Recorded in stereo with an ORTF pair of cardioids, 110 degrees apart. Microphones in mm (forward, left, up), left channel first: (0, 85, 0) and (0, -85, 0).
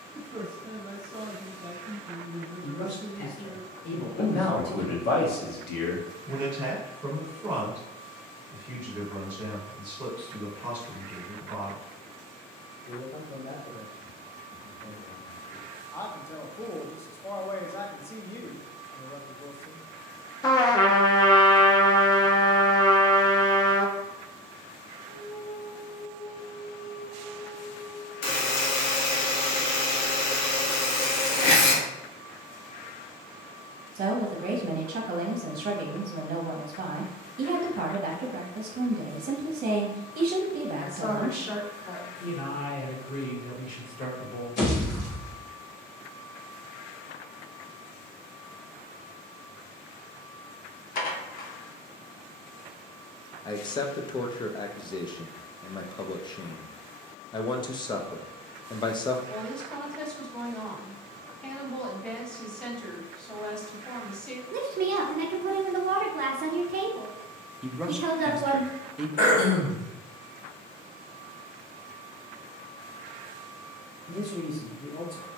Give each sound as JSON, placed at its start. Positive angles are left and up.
{"t": 0.1, "sound": "a man speaking", "azimuth_deg": -25, "distance_m": 1.3}
{"t": 2.6, "sound": "a man speaking", "azimuth_deg": 70, "distance_m": 1.6}
{"t": 4.2, "sound": "a man speaking", "azimuth_deg": 70, "distance_m": 1.1}
{"t": 6.3, "sound": "a man speaking", "azimuth_deg": -25, "distance_m": 1.2}
{"t": 12.8, "sound": "a man speaking", "azimuth_deg": 70, "distance_m": 1.5}
{"t": 15.9, "sound": "a man speaking", "azimuth_deg": 15, "distance_m": 0.7}
{"t": 20.4, "sound": "a trumpet", "azimuth_deg": 25, "distance_m": 0.6}
{"t": 25.1, "sound": "a flute", "azimuth_deg": 60, "distance_m": 1.4}
{"t": 28.2, "sound": "a buzzer", "azimuth_deg": 65, "distance_m": 0.9}
{"t": 34.0, "sound": "a woman speaking", "azimuth_deg": -55, "distance_m": 0.8}
{"t": 40.8, "sound": "a woman speaking", "azimuth_deg": 70, "distance_m": 1.4}
{"t": 42.2, "sound": "a man speaking", "azimuth_deg": 50, "distance_m": 1.2}
{"t": 44.6, "sound": "a pop", "azimuth_deg": 65, "distance_m": 1.5}
{"t": 51.0, "sound": "dishes clattering", "azimuth_deg": 55, "distance_m": 0.7}
{"t": 53.5, "sound": "a man speaking", "azimuth_deg": 25, "distance_m": 0.5}
{"t": 59.3, "sound": "a woman speaking", "azimuth_deg": 5, "distance_m": 1.1}
{"t": 64.5, "sound": "a woman speaking", "azimuth_deg": -55, "distance_m": 0.5}
{"t": 67.6, "sound": "a man speaking", "azimuth_deg": -5, "distance_m": 0.5}
{"t": 69.2, "sound": "throat clearing", "azimuth_deg": 70, "distance_m": 1.8}
{"t": 74.1, "sound": "a man speaking", "azimuth_deg": 60, "distance_m": 1.7}